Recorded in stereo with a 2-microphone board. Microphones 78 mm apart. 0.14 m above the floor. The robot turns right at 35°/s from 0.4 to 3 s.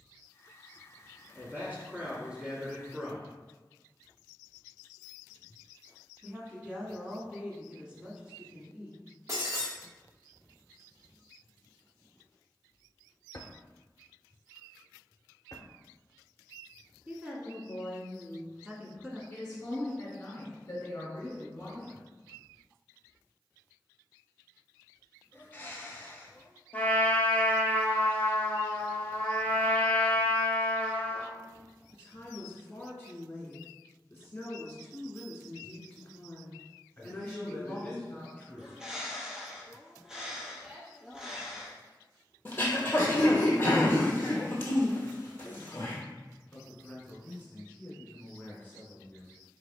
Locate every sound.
1.3 s a man speaking: 25° right (ahead or behind), 1.4 m; by 3.2 s 5° right (ahead or behind), 1.4 m
6.2 s a woman speaking: 10° right (ahead or behind), 1.0 m
9.3 s breaking glass: 40° right (ahead or behind), 2.0 m
13.3 s a drawer: 45° left (ahead or behind), 0.5 m
17.1 s a woman speaking: 10° right (ahead or behind), 1.1 m
19.3 s a woman speaking: 25° left (ahead or behind), 1.3 m
25.3 s a bird: 25° left (ahead or behind), 1.0 m
26.7 s a trumpet: 20° left (ahead or behind), 0.8 m
31.9 s a woman speaking: 25° left (ahead or behind), 1.8 m
37.0 s a man speaking: 20° left (ahead or behind), 1.5 m
38.6 s a bird: 10° right (ahead or behind), 0.9 m
42.5 s throat clearing: 30° left (ahead or behind), 1.1 m
46.5 s a man speaking: 20° left (ahead or behind), 1.1 m